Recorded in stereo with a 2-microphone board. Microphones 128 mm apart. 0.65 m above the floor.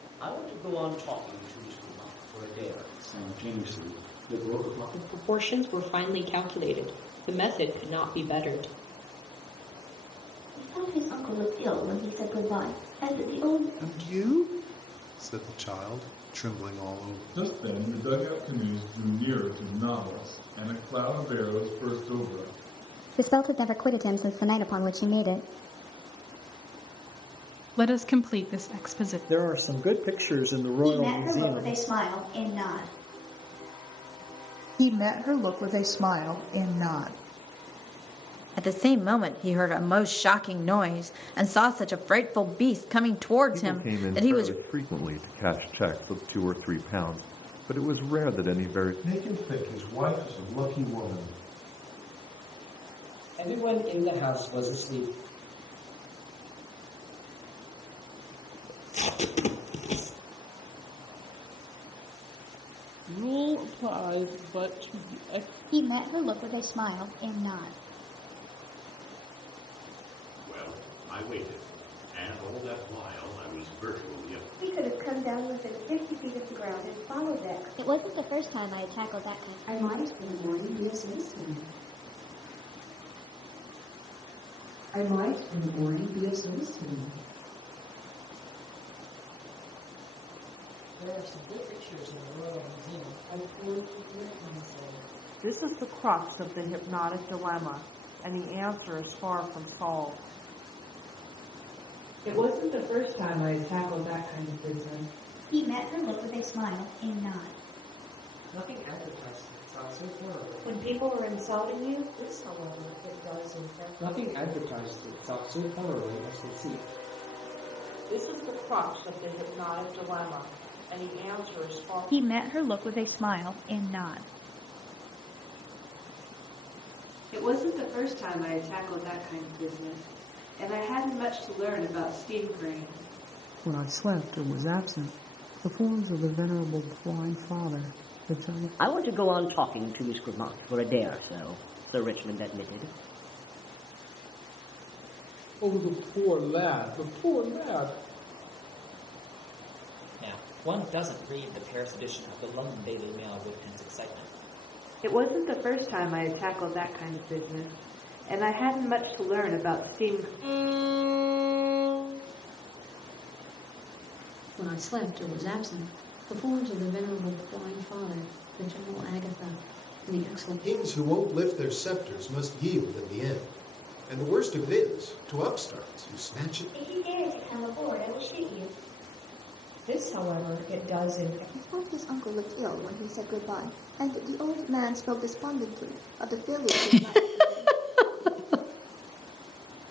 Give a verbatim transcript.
I want to go on talking to Tuma for a day or two. Simultaneously, the growth of proportions were finally calculated. The method could not be bettered. We thought his uncle looked ill when he said goodbye, as the old... And you? Said the child, trembling all over. Just then, the dugout canoes drew nearer to the Nautilus, and a cloud of arrows burst over us. The spell had never quitted him since the night upon which he made it. Let us complete this exposition. There are some good pictures in the Royal Museum. He met her look with a smile and nod. He met her look with a smile and nod. At the same moment, he heard a most shocking noise and saw such a frightful beast coming towards People him came in that he was frequently to cash checks of two or three pounds, but it was rare that any very make him think his wife is a lucky woman. Everyone in the house was asleep. Rule applies, but to the ex- He met her look with a smile and nod. Well, I waited, and all that while I was virtually up. We could have come down within fifty feet of the ground and followed X. It wasn't the first time I had tackled that kind of... I might in the morning be as listening. I might in the morning be as listening. There are some good pictures in the Royal Museum. I feel This is the crux of the hypnotic dilemma, and the answer is far from solved. It wasn't the first time I had tackled that kind of business. He met her look with a smile and nod. Nothing advertised sounds so horrible. When people are insulting you, this, however, it does in fact. Nothing advertised itself so thoroughly as the sea. This is the crux of the hypnotic dilemma, and the answer is far. He met her look with a smile and nod. It wasn't the first time I had tackled that kind of business, and I hadn't much to learn about steam crane. When I slept or was absent, the forms of the venerable blind father, the fellow... I want to go on talking to Miss Grammont for a day or so, Sir Richmond admitted. Oh, the poor lad, the poor lad. Now, one doesn't read the Paris edition of the London Daily Mail with intense excitement. It wasn't the first time I had tackled that kind of business, and I hadn't much to learn about steam. When I slept or was absent, the forms of the venerable blind father, the gentle Agatha, and the excellent... Kings who won't lift their scepters must yield in the end. And the worst of it is, to upstarts who snatch it... If you dare to come aboard, I will shoot you. This, however, it does in... He thought his uncle looked ill when he said goodbye, and the old man spoke despondently of the failure to...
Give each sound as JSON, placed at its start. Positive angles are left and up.
{"t": 0.2, "sound": "a man speaking", "side_deg": -5, "distance_m": 4.0}
{"t": 3.0, "sound": "a man speaking", "side_deg": -60, "distance_m": 5.5}
{"t": 4.9, "sound": "a woman speaking", "side_deg": 65, "distance_m": 1.4}
{"t": 10.6, "sound": "a woman speaking", "side_deg": 10, "distance_m": 4.5}
{"t": 13.8, "sound": "a man speaking", "side_deg": 0, "distance_m": 1.2}
{"t": 17.4, "sound": "a man speaking", "side_deg": -40, "distance_m": 3.5}
{"t": 23.2, "sound": "a woman speaking", "side_deg": 35, "distance_m": 0.6}
{"t": 27.8, "sound": "a woman speaking", "side_deg": -5, "distance_m": 0.5}
{"t": 29.3, "sound": "a man speaking", "side_deg": -20, "distance_m": 0.9}
{"t": 30.8, "sound": "a woman speaking", "side_deg": 5, "distance_m": 6.0}
{"t": 34.8, "sound": "a woman speaking", "side_deg": -30, "distance_m": 0.9}
{"t": 38.6, "sound": "a woman speaking", "side_deg": -5, "distance_m": 0.6}
{"t": 43.5, "sound": "a man speaking", "side_deg": 15, "distance_m": 0.6}
{"t": 49.0, "sound": "a man speaking", "side_deg": 5, "distance_m": 5.5}
{"t": 53.4, "sound": "a man speaking", "side_deg": 55, "distance_m": 3.0}
{"t": 58.7, "sound": "tape being pulled", "side_deg": 70, "distance_m": 0.9}
{"t": 63.1, "sound": "a woman speaking", "side_deg": -50, "distance_m": 0.7}
{"t": 65.7, "sound": "a woman speaking", "side_deg": -35, "distance_m": 0.8}
{"t": 70.5, "sound": "a man speaking", "side_deg": 5, "distance_m": 6.0}
{"t": 74.6, "sound": "a woman speaking", "side_deg": -20, "distance_m": 3.0}
{"t": 77.8, "sound": "a woman speaking", "side_deg": -40, "distance_m": 0.9}
{"t": 79.7, "sound": "a woman speaking", "side_deg": -30, "distance_m": 2.5}
{"t": 84.9, "sound": "a woman speaking", "side_deg": -30, "distance_m": 5.0}
{"t": 91.0, "sound": "a man speaking", "side_deg": -5, "distance_m": 5.0}
{"t": 93.3, "sound": "a woman speaking", "side_deg": -55, "distance_m": 3.0}
{"t": 95.4, "sound": "a woman speaking", "side_deg": -20, "distance_m": 0.8}
{"t": 102.2, "sound": "a woman speaking", "side_deg": -60, "distance_m": 3.0}
{"t": 105.5, "sound": "a woman speaking", "side_deg": 10, "distance_m": 6.0}
{"t": 108.5, "sound": "a man speaking", "side_deg": -60, "distance_m": 5.5}
{"t": 110.7, "sound": "a woman speaking", "side_deg": -65, "distance_m": 3.0}
{"t": 112.2, "sound": "a woman speaking", "side_deg": -25, "distance_m": 3.5}
{"t": 114.0, "sound": "a man speaking", "side_deg": -40, "distance_m": 1.4}
{"t": 118.1, "sound": "a woman speaking", "side_deg": -50, "distance_m": 3.0}
{"t": 122.1, "sound": "a woman speaking", "side_deg": -10, "distance_m": 0.5}
{"t": 127.3, "sound": "a woman speaking", "side_deg": 5, "distance_m": 6.0}
{"t": 133.7, "sound": "a woman speaking", "side_deg": -25, "distance_m": 0.6}
{"t": 138.8, "sound": "a man speaking", "side_deg": 10, "distance_m": 0.8}
{"t": 145.6, "sound": "a man speaking", "side_deg": 45, "distance_m": 1.8}
{"t": 150.2, "sound": "a man speaking", "side_deg": -70, "distance_m": 2.0}
{"t": 155.0, "sound": "a woman speaking", "side_deg": -15, "distance_m": 1.6}
{"t": 160.4, "sound": "a violin", "side_deg": -10, "distance_m": 3.0}
{"t": 164.6, "sound": "a woman speaking", "side_deg": 0, "distance_m": 2.0}
{"t": 170.6, "sound": "a man speaking", "side_deg": 0, "distance_m": 2.5}
{"t": 176.7, "sound": "a woman speaking", "side_deg": 60, "distance_m": 4.5}
{"t": 179.9, "sound": "a woman speaking", "side_deg": -75, "distance_m": 3.0}
{"t": 181.5, "sound": "a woman speaking", "side_deg": -30, "distance_m": 1.2}
{"t": 186.7, "sound": "a giggle", "side_deg": 0, "distance_m": 0.6}